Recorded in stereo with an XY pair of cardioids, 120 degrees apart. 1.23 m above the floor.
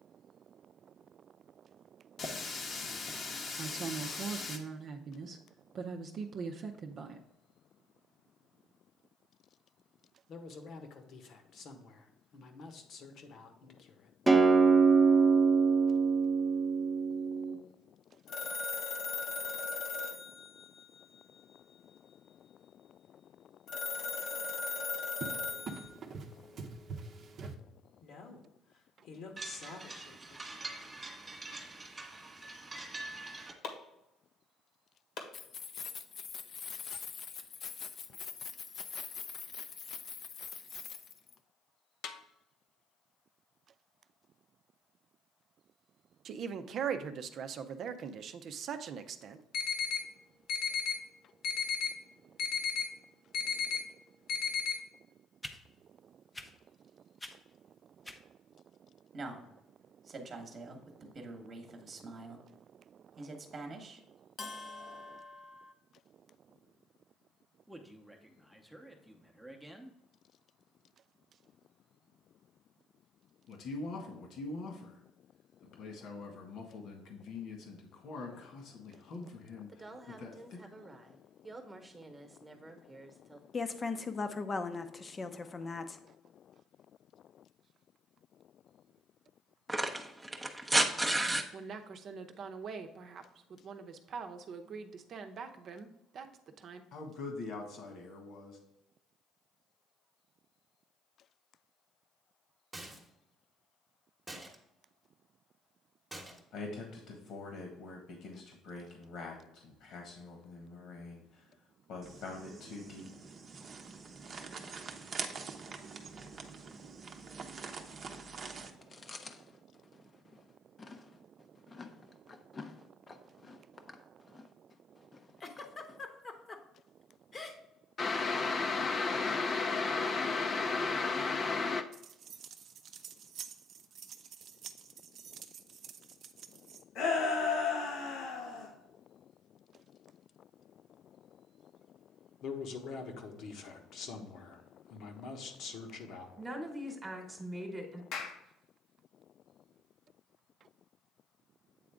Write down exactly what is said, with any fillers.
I saw no cause for their unhappiness, but I was deeply affected by it. There was a radical defect somewhere, and I must search it out and cure it. No, he looked savage. She even carried her distress over their condition to such an extent No, said Drysdale with the bitter wraith of a smile. Is it Spanish? Would you recognize her if you met her again? What do you offer? What do you offer? The place, however, muffled in convenience and decorum, constantly hung for him. The dull Hamptons have arrived. The old Marchioness never appears till... He has friends who love her well enough to shield her from that. When Nackerson had gone away, perhaps, with one of his pals who agreed to stand back of him, that's the time. How good the outside air was. I attempted to ford it where it begins to break in rapids and passing over the moraine, but found it too deep. There was a radical defect somewhere, and I must search it out. None of these acts made it an...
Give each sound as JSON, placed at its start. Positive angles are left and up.
{"t": 2.2, "sound": "a running tap", "azimuth_deg": 40, "distance_m": 1.0}
{"t": 3.6, "sound": "a woman speaking", "azimuth_deg": -50, "distance_m": 0.6}
{"t": 10.3, "sound": "a man speaking", "azimuth_deg": 55, "distance_m": 1.2}
{"t": 14.3, "sound": "a guitar", "azimuth_deg": -15, "distance_m": 1.0}
{"t": 18.3, "sound": "a phone ringing", "azimuth_deg": 70, "distance_m": 1.8}
{"t": 25.2, "sound": "a cupboard door", "azimuth_deg": -50, "distance_m": 0.7}
{"t": 28.0, "sound": "a woman speaking", "azimuth_deg": 65, "distance_m": 1.3}
{"t": 29.4, "sound": "a chime", "azimuth_deg": -25, "distance_m": 1.5}
{"t": 33.6, "sound": "chopping", "azimuth_deg": 65, "distance_m": 1.5}
{"t": 35.3, "sound": "keys jangling", "azimuth_deg": 45, "distance_m": 0.6}
{"t": 42.0, "sound": "a snare drum", "azimuth_deg": 60, "distance_m": 0.6}
{"t": 46.2, "sound": "a man speaking", "azimuth_deg": -55, "distance_m": 0.6}
{"t": 49.5, "sound": "an alarm", "azimuth_deg": 65, "distance_m": 1.4}
{"t": 55.4, "sound": "a whoosh", "azimuth_deg": 10, "distance_m": 0.7}
{"t": 59.1, "sound": "a man speaking", "azimuth_deg": -35, "distance_m": 1.2}
{"t": 64.4, "sound": "a bell", "azimuth_deg": 30, "distance_m": 0.7}
{"t": 67.7, "sound": "a man speaking", "azimuth_deg": -10, "distance_m": 0.8}
{"t": 73.5, "sound": "a man speaking", "azimuth_deg": 60, "distance_m": 1.7}
{"t": 79.7, "sound": "a woman speaking", "azimuth_deg": -20, "distance_m": 1.2}
{"t": 83.5, "sound": "a woman speaking", "azimuth_deg": 20, "distance_m": 0.7}
{"t": 89.7, "sound": "tearing paper", "azimuth_deg": -10, "distance_m": 0.7}
{"t": 91.5, "sound": "a woman speaking", "azimuth_deg": -55, "distance_m": 0.8}
{"t": 96.9, "sound": "a man speaking", "azimuth_deg": 65, "distance_m": 1.8}
{"t": 102.7, "sound": "a rattle", "azimuth_deg": -15, "distance_m": 1.2}
{"t": 106.5, "sound": "a man speaking", "azimuth_deg": 65, "distance_m": 1.7}
{"t": 112.0, "sound": "crumpling", "azimuth_deg": -45, "distance_m": 0.8}
{"t": 118.8, "sound": "chewing", "azimuth_deg": 25, "distance_m": 0.7}
{"t": 125.4, "sound": "a giggle", "azimuth_deg": 25, "distance_m": 1.0}
{"t": 128.0, "sound": "boiling", "azimuth_deg": 30, "distance_m": 0.6}
{"t": 131.9, "sound": "keys jangling", "azimuth_deg": -55, "distance_m": 0.5}
{"t": 136.9, "sound": "a shout", "azimuth_deg": 70, "distance_m": 1.9}
{"t": 142.4, "sound": "a man speaking", "azimuth_deg": 65, "distance_m": 1.2}
{"t": 146.4, "sound": "a woman speaking", "azimuth_deg": -30, "distance_m": 1.3}
{"t": 148.1, "sound": "a clap", "azimuth_deg": 65, "distance_m": 1.0}